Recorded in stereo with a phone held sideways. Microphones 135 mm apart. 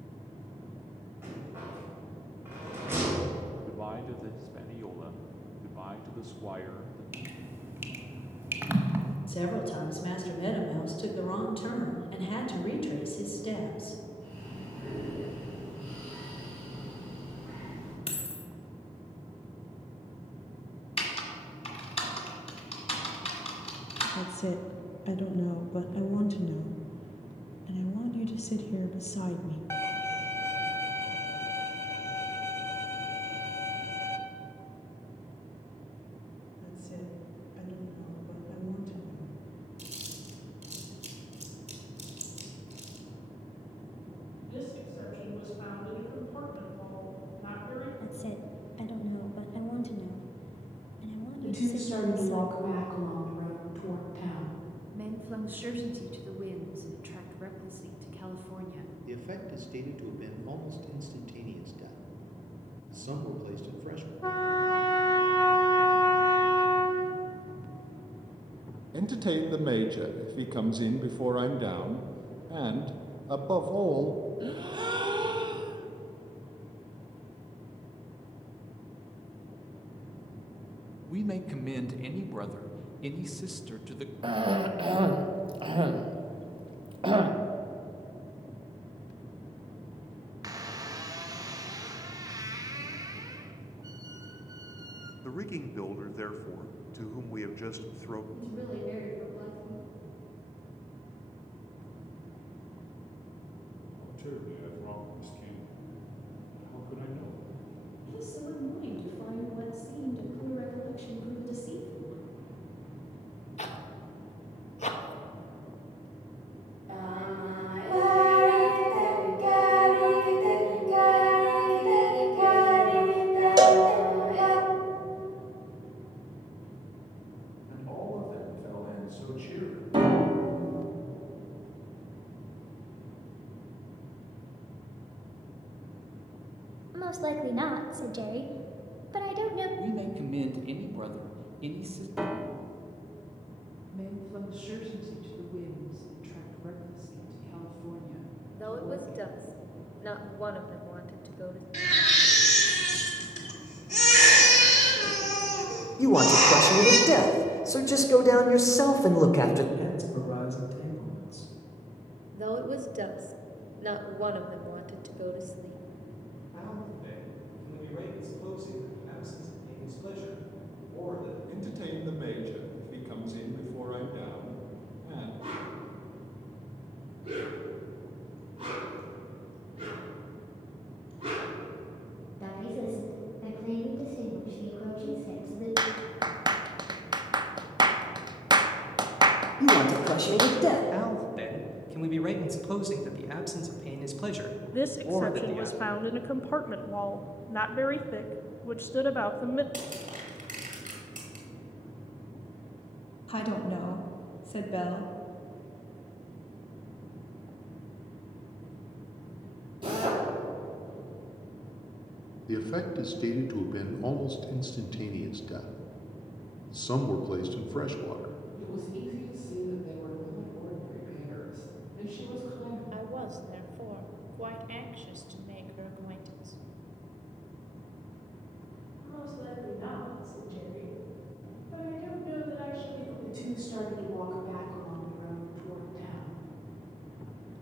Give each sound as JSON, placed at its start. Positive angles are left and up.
{"t": 1.2, "sound": "a rattle", "side_deg": -20, "distance_m": 3.5}
{"t": 3.7, "sound": "a man speaking", "side_deg": -5, "distance_m": 0.5}
{"t": 7.1, "sound": "dripping", "side_deg": -15, "distance_m": 0.9}
{"t": 9.3, "sound": "a woman speaking", "side_deg": 45, "distance_m": 1.5}
{"t": 14.2, "sound": "breathing", "side_deg": 5, "distance_m": 4.0}
{"t": 18.1, "sound": "a dropped coin", "side_deg": 45, "distance_m": 1.1}
{"t": 21.0, "sound": "typing on a keyboard", "side_deg": 45, "distance_m": 2.0}
{"t": 24.1, "sound": "a woman speaking", "side_deg": 55, "distance_m": 0.7}
{"t": 29.7, "sound": "a violin", "side_deg": 20, "distance_m": 0.6}
{"t": 36.6, "sound": "a woman speaking", "side_deg": 75, "distance_m": 1.8}
{"t": 39.8, "sound": "chewing", "side_deg": -55, "distance_m": 1.6}
{"t": 44.5, "sound": "a woman speaking", "side_deg": 55, "distance_m": 3.5}
{"t": 48.0, "sound": "a woman speaking", "side_deg": 50, "distance_m": 0.8}
{"t": 51.4, "sound": "a woman speaking", "side_deg": 55, "distance_m": 1.4}
{"t": 54.9, "sound": "a woman speaking", "side_deg": -15, "distance_m": 1.2}
{"t": 59.1, "sound": "a man speaking", "side_deg": -80, "distance_m": 0.9}
{"t": 64.2, "sound": "a trumpet", "side_deg": 30, "distance_m": 1.0}
{"t": 68.9, "sound": "a man speaking", "side_deg": -35, "distance_m": 0.5}
{"t": 74.4, "sound": "a gasp", "side_deg": -35, "distance_m": 0.6}
{"t": 81.1, "sound": "a man speaking", "side_deg": 0, "distance_m": 0.6}
{"t": 84.2, "sound": "a cough", "side_deg": -40, "distance_m": 0.8}
{"t": 90.4, "sound": "a squeak", "side_deg": -25, "distance_m": 0.5}
{"t": 95.2, "sound": "a man speaking", "side_deg": 20, "distance_m": 0.5}
{"t": 98.3, "sound": "a woman speaking", "side_deg": 10, "distance_m": 2.5}
{"t": 104.0, "sound": "a man speaking", "side_deg": 90, "distance_m": 1.2}
{"t": 108.1, "sound": "a woman speaking", "side_deg": 55, "distance_m": 2.5}
{"t": 113.6, "sound": "a zipper", "side_deg": 60, "distance_m": 0.9}
{"t": 116.9, "sound": "singing", "side_deg": -65, "distance_m": 2.0}
{"t": 123.6, "sound": "a cowbell", "side_deg": -30, "distance_m": 0.8}
{"t": 127.7, "sound": "a man speaking", "side_deg": 65, "distance_m": 3.0}
{"t": 129.9, "sound": "a piano", "side_deg": -40, "distance_m": 1.8}
{"t": 136.9, "sound": "a woman speaking", "side_deg": -30, "distance_m": 0.8}
{"t": 139.8, "sound": "a man speaking", "side_deg": -50, "distance_m": 0.8}
{"t": 142.2, "sound": "a piano", "side_deg": -5, "distance_m": 0.7}
{"t": 143.9, "sound": "a woman speaking", "side_deg": -5, "distance_m": 1.0}
{"t": 148.5, "sound": "a woman speaking", "side_deg": 15, "distance_m": 0.8}
{"t": 151.7, "sound": "a baby crying", "side_deg": 60, "distance_m": 1.8}
{"t": 156.0, "sound": "a man speaking", "side_deg": 25, "distance_m": 0.9}
{"t": 159.8, "sound": "a man speaking", "side_deg": 50, "distance_m": 1.8}
{"t": 162.3, "sound": "a woman speaking", "side_deg": -70, "distance_m": 0.7}
{"t": 166.5, "sound": "a man speaking", "side_deg": 45, "distance_m": 3.0}
{"t": 171.5, "sound": "a man speaking", "side_deg": -25, "distance_m": 1.8}
{"t": 175.4, "sound": "a whoosh", "side_deg": -45, "distance_m": 2.5}
{"t": 182.4, "sound": "a woman speaking", "side_deg": 20, "distance_m": 2.0}
{"t": 185.8, "sound": "a clap", "side_deg": -35, "distance_m": 0.5}
{"t": 189.6, "sound": "a man speaking", "side_deg": 30, "distance_m": 0.8}
{"t": 190.9, "sound": "a man speaking", "side_deg": 0, "distance_m": 1.3}
{"t": 194.7, "sound": "a woman speaking", "side_deg": 15, "distance_m": 0.5}
{"t": 199.7, "sound": "crushing", "side_deg": -70, "distance_m": 1.8}
{"t": 203.3, "sound": "a woman speaking", "side_deg": 45, "distance_m": 1.2}
{"t": 209.8, "sound": "a drill", "side_deg": -35, "distance_m": 3.5}
{"t": 212.5, "sound": "a man speaking", "side_deg": 35, "distance_m": 0.9}
{"t": 218.6, "sound": "a woman speaking", "side_deg": 75, "distance_m": 3.5}
{"t": 222.9, "sound": "a woman speaking", "side_deg": -65, "distance_m": 0.8}
{"t": 229.0, "sound": "a woman speaking", "side_deg": 20, "distance_m": 3.5}
{"t": 233.2, "sound": "a woman speaking", "side_deg": 30, "distance_m": 3.0}